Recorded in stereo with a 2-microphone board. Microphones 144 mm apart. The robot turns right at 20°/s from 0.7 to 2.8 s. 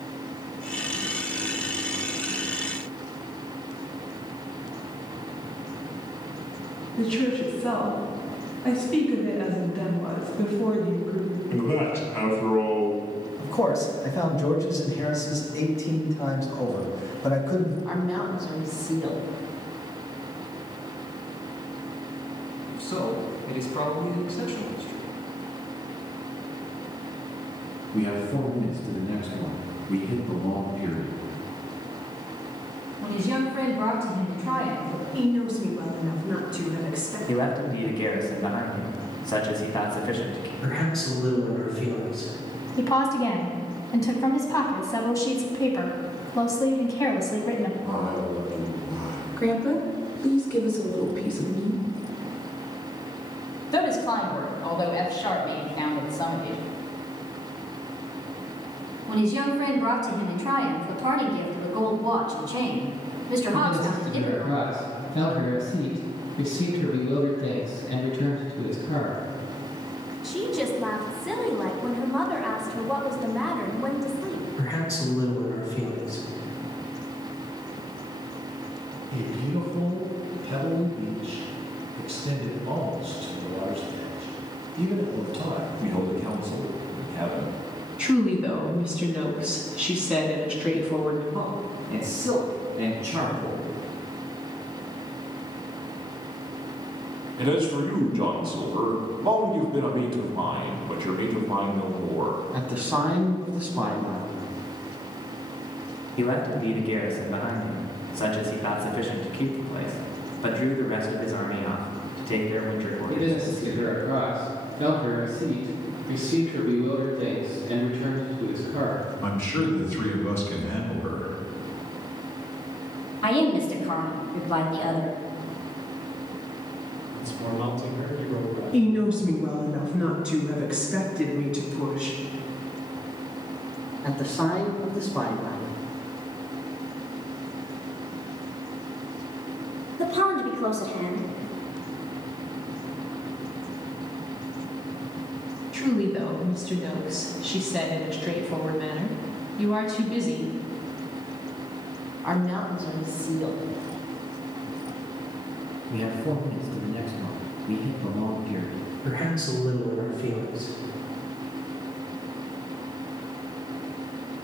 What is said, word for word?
The church itself, I speak of it as it then was, before the improvement. And that, after all... Of course, I found Georges and Harris's eighteen times over, but I couldn't... Our mountains are sealed. So, it is probably an exceptional history. We have four minutes to the next one. We hit the long period. When his young friend brought to him the triumph, he knows me well enough not to have expected. He left indeed a garrison behind him, such as he thought sufficient to keep. Perhaps a little in our feelings. He paused again, and took from his pocket several sheets of paper, closely and carelessly written upon. Grandpa, please give us a little piece of me. So does Kleinberg, although F sharp being found in some of you. When his young friend brought to him in triumph the parting gift of a gold watch and chain, Mister Hobbs found it difficult. Felt her a seat, received her bewildered thanks, and returned to his car. She just laughed silly-like when her mother asked her what was the matter and went to sleep. Perhaps a little in her feelings. A beautiful, pebbly beach extended almost to the water's edge. Even at low tide, we hold a council in heaven. Truly, though, Mister Noakes, she said in a straightforward tone, and silk and charcoal. And as for you, John Silver, long you've been a mate of mine, but your mate of mine no more. At the sign of the spine. He left indeed a garrison behind him, such as he thought sufficient to keep the place, but drew the rest of his army off to take their winter quarters. He assisted her across, felt her a seat, received her bewildered thanks, and returned to his car. I'm sure the three of us can handle her. I am, Mister Carn, replied the other. It's more mounting her, you wrote back. He knows me well enough not to have expected me to push. At the sign of the spine line. The pond will be close at hand. Truly, though, Mister Noakes, she said in a straightforward manner, you are too busy. Our mountains are sealed. We have four minutes to the next one. We hit the long period. Perhaps a little in our feelings.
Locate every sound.
7.0 s a woman speaking: 5° left (ahead or behind), 1.8 m
11.5 s a man speaking: 15° left (ahead or behind), 1.4 m
13.4 s a man speaking: 25° left (ahead or behind), 1.2 m
17.9 s a woman speaking: 5° right (ahead or behind), 1.2 m
22.7 s a man speaking: 40° left (ahead or behind), 1.6 m
27.9 s a man speaking: 45° left (ahead or behind), 2.5 m
33.0 s a woman speaking: 20° right (ahead or behind), 1.2 m
35.1 s a woman speaking: 5° right (ahead or behind), 2.5 m
37.3 s a man speaking: 30° left (ahead or behind), 1.2 m
40.6 s a man speaking: centre (ahead or behind), 2.5 m
42.8 s a woman speaking: 25° left (ahead or behind), 1.0 m
47.8 s a man speaking: 5° right (ahead or behind), 2.5 m
49.4 s a woman speaking: 15° left (ahead or behind), 1.4 m
53.7 s a woman speaking: 30° left (ahead or behind), 1.2 m
59.1 s a woman speaking: 30° right (ahead or behind), 1.6 m
63.5 s a man speaking: 55° left (ahead or behind), 2 m
70.2 s a woman speaking: centre (ahead or behind), 1.2 m
74.6 s a man speaking: 25° left (ahead or behind), 1.7 m
79.1 s a man speaking: 45° right (ahead or behind), 1.5 m
85.8 s a man speaking: 20° right (ahead or behind), 1.0 m
88.0 s a woman speaking: 10° right (ahead or behind), 2.0 m
91.3 s a man speaking: 20° right (ahead or behind), 2 m
97.4 s a man speaking: 35° right (ahead or behind), 1.3 m
102.5 s a man speaking: 10° right (ahead or behind), 1.2 m
106.2 s a man speaking: 40° left (ahead or behind), 1.3 m
113.1 s a man speaking: 60° right (ahead or behind), 3 m
119.2 s a man speaking: 20° left (ahead or behind), 2 m
123.2 s a woman speaking: 40° left (ahead or behind), 1.6 m
127.1 s a man speaking: 55° right (ahead or behind), 2.5 m
128.7 s a woman speaking: 5° right (ahead or behind), 2.5 m
134.0 s a man speaking: 10° left (ahead or behind), 1.3 m
140.0 s a woman speaking: 50° right (ahead or behind), 1.5 m
145.7 s a woman speaking: 5° right (ahead or behind), 1.0 m
152.2 s a woman speaking: 10° right (ahead or behind), 1.1 m
155.9 s a man speaking: 55° right (ahead or behind), 1.8 m
159.0 s a man speaking: 30° left (ahead or behind), 2.5 m